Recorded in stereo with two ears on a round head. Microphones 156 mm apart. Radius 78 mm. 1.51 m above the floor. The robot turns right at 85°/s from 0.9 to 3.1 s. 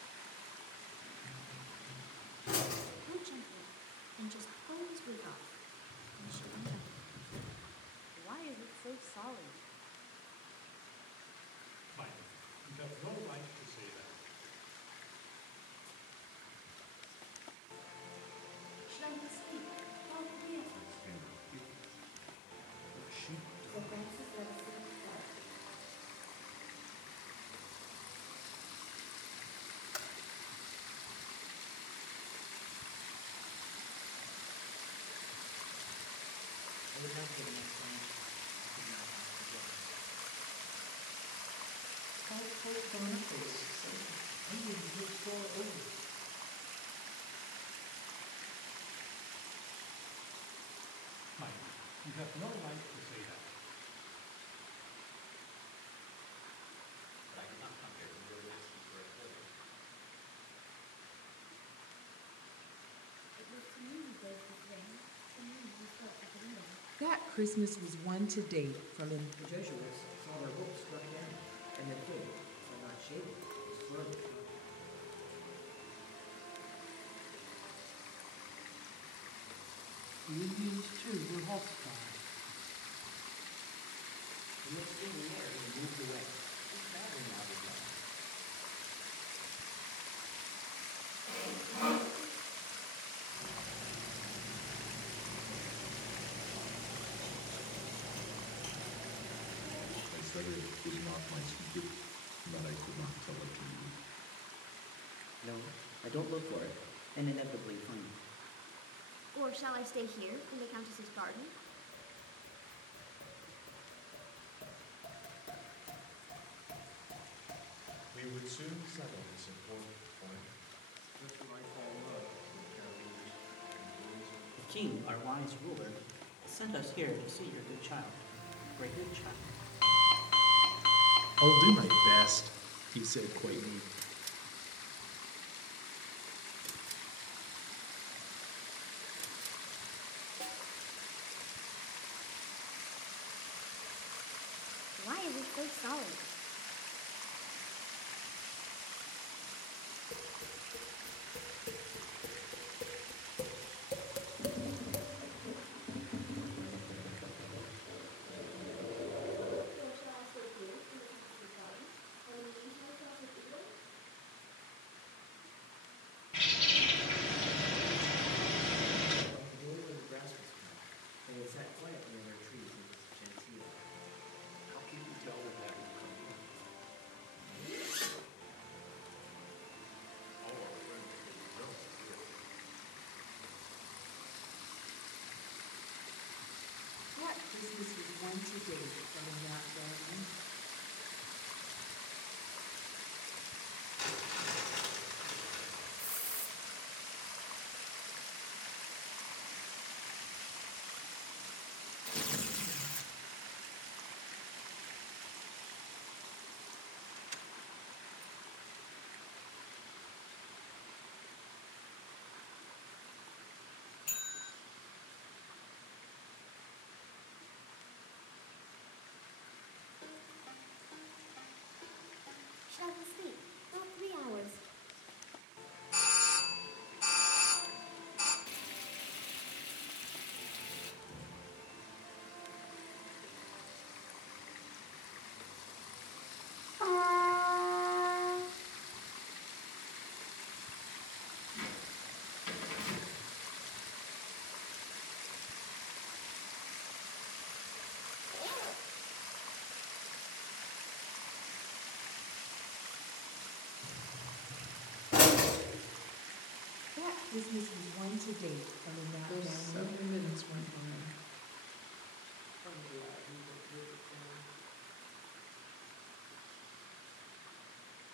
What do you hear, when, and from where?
1.2 s a pop: 30° right (ahead or behind), 4 m; by 2.9 s 65° left (ahead or behind), 4 m
3.1 s a woman speaking: 75° right (ahead or behind), 0.9 m
5.9 s a cupboard door: 25° left (ahead or behind), 2 m
8.2 s a woman speaking: 10° left (ahead or behind), 0.7 m
11.9 s a man speaking: 85° left, 2.5 m
18.9 s a woman speaking: 80° left, 3 m
20.7 s a man speaking: 45° left (ahead or behind), 4.5 m
23.6 s a woman speaking: 40° left (ahead or behind), 1.8 m
29.9 s typing on a keyboard: 60° left (ahead or behind), 1.7 m
36.9 s a man speaking: 75° left (ahead or behind), 1.2 m
42.2 s a woman speaking: 80° left, 2.5 m
44.5 s a man speaking: 70° left (ahead or behind), 4.5 m
51.4 s a man speaking: 10° left (ahead or behind), 1.3 m
57.3 s a man speaking: 45° left (ahead or behind), 3.5 m
63.4 s a woman speaking: 45° left (ahead or behind), 5 m
67.0 s a woman speaking: 55° right (ahead or behind), 0.6 m
69.4 s a man speaking: 90° left, 4 m
73.4 s a clink: 60° right (ahead or behind), 0.7 m
80.3 s a woman speaking: 10° left (ahead or behind), 1.3 m
84.6 s a man speaking: 85° left, 2 m
91.3 s sawing: 40° left (ahead or behind), 3 m
93.3 s cutlery clinking: 80° left, 4 m
100.1 s a man speaking: 70° left (ahead or behind), 1.2 m
105.4 s a man speaking: 50° left (ahead or behind), 1.1 m
109.3 s a woman speaking: 75° right (ahead or behind), 0.6 m
111.7 s tapping: 75° left (ahead or behind), 4.5 m
118.1 s a man speaking: 45° left (ahead or behind), 3.5 m
121.2 s a man speaking: 85° left, 3.5 m
124.6 s a man speaking: 35° left (ahead or behind), 1.3 m
128.3 s an alarm clock: 65° left (ahead or behind), 2.0 m
131.4 s a man speaking: 65° right (ahead or behind), 0.6 m
134.0 s a camera shutter: 65° right (ahead or behind), 1.0 m
140.4 s a snare drum: 35° right (ahead or behind), 1.0 m
145.0 s a woman speaking: 10° left (ahead or behind), 0.7 m
150.1 s tapping: 60° left (ahead or behind), 1.3 m
154.4 s tapping: 35° left (ahead or behind), 1.1 m
159.7 s a woman speaking: 40° left (ahead or behind), 4.5 m
166.3 s a bird: 30° left (ahead or behind), 2.5 m
169.3 s a man speaking: 75° left (ahead or behind), 4.5 m
174.7 s a man speaking: 50° left (ahead or behind), 1.3 m
177.4 s a zipper: 50° left (ahead or behind), 1.8 m
180.4 s a man speaking: 75° left (ahead or behind), 1.7 m
187.2 s a woman speaking: 60° left (ahead or behind), 1.5 m
194.0 s crumpling: 65° left (ahead or behind), 3.5 m
196.0 s a hiss: 10° left (ahead or behind), 1.0 m
202.1 s tearing paper: 5° left (ahead or behind), 0.7 m
207.1 s keys jangling: 40° right (ahead or behind), 0.9 m
214.1 s a bell: 35° left (ahead or behind), 1.6 m
220.0 s a ringtone: 60° left (ahead or behind), 5 m
222.7 s a woman speaking: 45° right (ahead or behind), 0.9 m
225.9 s a doorbell: 75° left (ahead or behind), 1.3 m
228.5 s frying: 60° left (ahead or behind), 1.4 m
231.0 s a thud: 55° left (ahead or behind), 3.5 m
236.8 s a trumpet: 25° left (ahead or behind), 0.8 m
241.5 s a cupboard door: 85° left, 4.5 m
248.3 s a zipper: 20° left (ahead or behind), 0.7 m
253.8 s a pop: 55° left (ahead or behind), 3 m
257.0 s a woman speaking: 35° right (ahead or behind), 0.9 m
259.3 s a woman speaking: 75° left (ahead or behind), 1.8 m
262.6 s a woman speaking: 25° left (ahead or behind), 1.1 m